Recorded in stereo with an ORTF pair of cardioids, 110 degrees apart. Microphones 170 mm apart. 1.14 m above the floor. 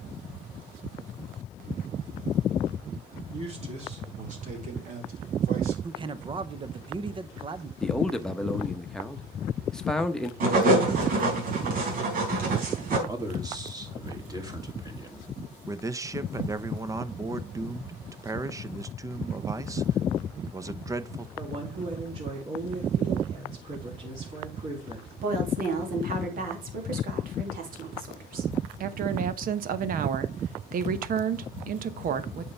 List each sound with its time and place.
3.3 s a man speaking: 35° right, 3 m; by 5.7 s 55° right, 3.5 m
5.8 s a man speaking: 30° right, 0.8 m
7.8 s a man speaking: 5° left, 1.0 m
10.4 s writing: 55° right, 3.5 m
13.1 s a man speaking: 25° right, 2.5 m
15.7 s a man speaking: 20° right, 0.7 m
21.4 s a woman speaking: 40° right, 3 m
25.2 s a woman speaking: 60° right, 3 m
28.8 s a woman speaking: 55° right, 0.9 m